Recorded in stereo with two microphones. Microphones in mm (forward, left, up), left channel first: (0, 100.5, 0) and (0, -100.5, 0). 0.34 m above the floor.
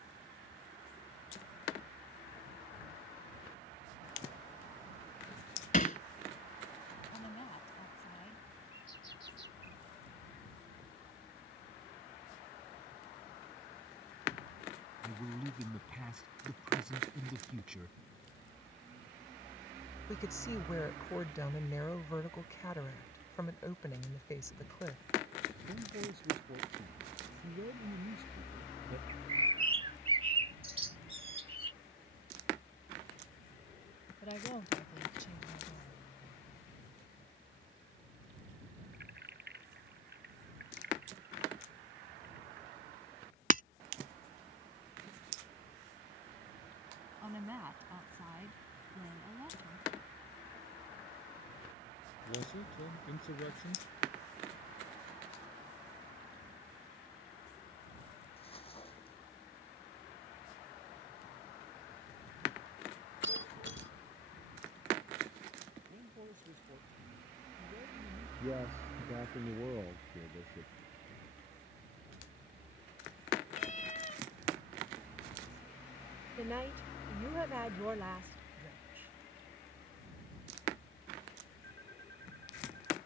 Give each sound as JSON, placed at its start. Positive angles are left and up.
{"t": 5.7, "sound": "hammering", "side_deg": 40}
{"t": 7.1, "sound": "a woman speaking", "side_deg": 30}
{"t": 8.7, "sound": "a bird", "side_deg": -60}
{"t": 15.0, "sound": "a man speaking", "side_deg": -5}
{"t": 20.1, "sound": "a woman speaking", "side_deg": 15}
{"t": 25.6, "sound": "a man speaking", "side_deg": -50}
{"t": 29.1, "sound": "a bird", "side_deg": -25}
{"t": 34.2, "sound": "a woman speaking", "side_deg": 35}
{"t": 38.9, "sound": "keys jangling", "side_deg": -50}
{"t": 43.5, "sound": "breaking glass", "side_deg": -40}
{"t": 47.2, "sound": "a woman speaking", "side_deg": -10}
{"t": 52.2, "sound": "a man speaking", "side_deg": 70}
{"t": 58.4, "sound": "crumpling", "side_deg": 25}
{"t": 63.2, "sound": "breaking glass", "side_deg": -65}
{"t": 65.9, "sound": "a man speaking", "side_deg": -35}
{"t": 68.4, "sound": "a man speaking", "side_deg": -15}
{"t": 73.5, "sound": "a cat meowing", "side_deg": 35}
{"t": 76.4, "sound": "a woman speaking", "side_deg": -10}
{"t": 81.6, "sound": "a phone ringing", "side_deg": -50}